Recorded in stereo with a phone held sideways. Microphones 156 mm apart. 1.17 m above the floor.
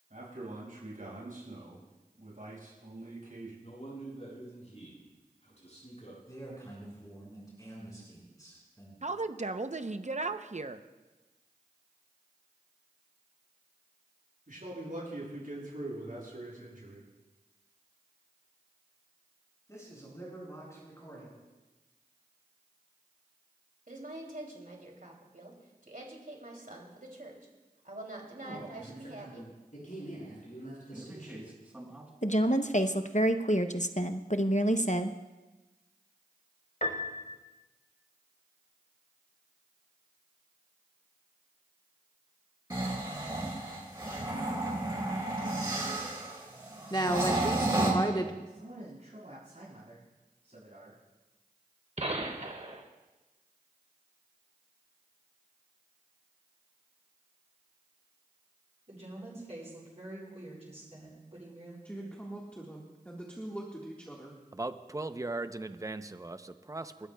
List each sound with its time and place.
0.1 s a man speaking: 60° right (ahead or behind), 5 m
3.6 s a man speaking: 45° left (ahead or behind), 7.5 m
6.3 s a man speaking: 25° left (ahead or behind), 4.5 m
9.0 s a woman speaking: 50° right (ahead or behind), 0.6 m
14.5 s a man speaking: 65° right (ahead or behind), 8.5 m
19.7 s a man speaking: 20° left (ahead or behind), 7 m
23.9 s a woman speaking: 60° right (ahead or behind), 3 m
28.4 s a man speaking: 60° left (ahead or behind), 8.5 m
30.9 s a man speaking: 10° right (ahead or behind), 5.5 m
32.2 s a woman speaking: 50° left (ahead or behind), 0.7 m
36.8 s a piano: 55° left (ahead or behind), 1.4 m
42.7 s snoring: 25° right (ahead or behind), 7 m
46.9 s a woman speaking: 25° left (ahead or behind), 1.1 m
48.5 s a man speaking: 55° right (ahead or behind), 7 m
52.0 s a gunshot: 45° right (ahead or behind), 1.5 m
58.9 s a woman speaking: 45° right (ahead or behind), 8.5 m
61.9 s a woman speaking: 10° left (ahead or behind), 1.6 m
64.5 s a man speaking: 20° right (ahead or behind), 0.6 m